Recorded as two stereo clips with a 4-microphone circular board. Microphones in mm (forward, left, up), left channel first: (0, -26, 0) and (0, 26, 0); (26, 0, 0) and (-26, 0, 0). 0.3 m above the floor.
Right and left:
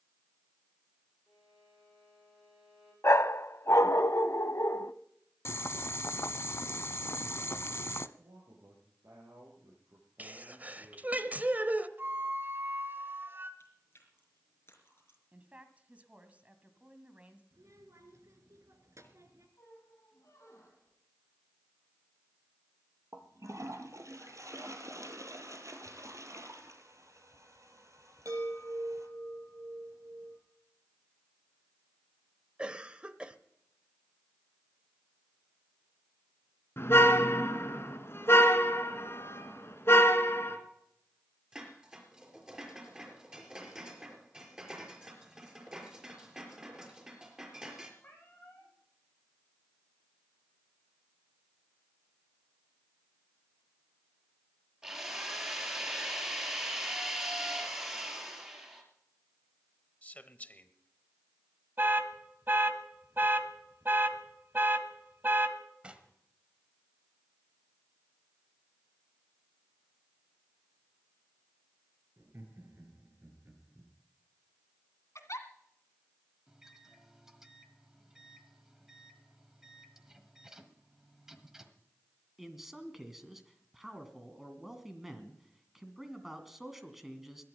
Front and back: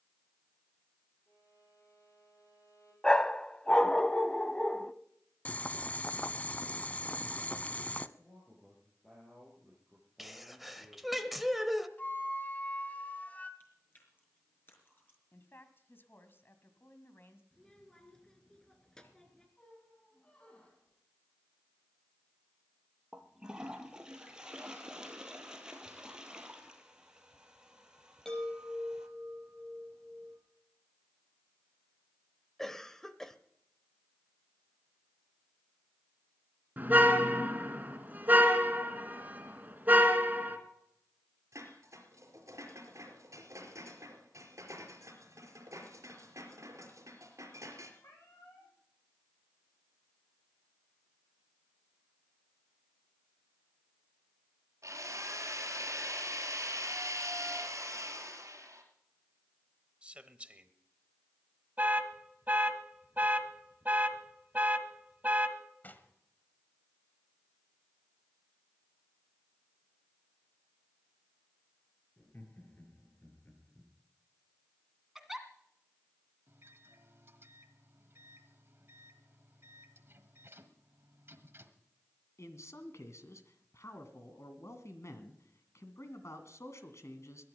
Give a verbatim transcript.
Mentira! In fact, his horse, after pulling the reins... Seventeen. In some cases, powerful or wealthy men can bring about social changes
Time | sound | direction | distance
1.3 | a violin | 5° left | 7 m
3.0 | a dog barking | 75° right | 0.6 m
5.5 | boiling | 60° right | 0.6 m
8.2 | a man speaking | 80° left | 7 m
10.2 | a sneeze | 95° left | 1.0 m
12.0 | a flute | 55° left | 1.4 m
13.6 | chewing | 50° right | 5.5 m
15.3 | a woman speaking | 30° left | 2.0 m
17.5 | a child speaking | 75° left | 2.5 m
19.6 | a squeak | 70° right | 6.5 m
23.1 | a toilet flushing | 105° left | 1.9 m
28.2 | a chime | 80° left | 7 m
32.6 | a cough | 70° left | 0.9 m
36.8 | a car horn | 125° right | 2 m
41.5 | dishes clattering | 165° left | 4.5 m
48.0 | a cat meowing | 25° right | 6.5 m
54.8 | a drill | 165° left | 4 m
60.0 | a man speaking | 130° right | 1.0 m
61.8 | an alarm | 130° left | 1.2 m
65.8 | knocking | 30° left | 1.4 m
72.2 | laughter | 50° left | 5 m
75.2 | a giggle | 95° right | 2 m
76.5 | a microwave | 165° left | 1.4 m
82.4 | a man speaking | 5° left | 2.5 m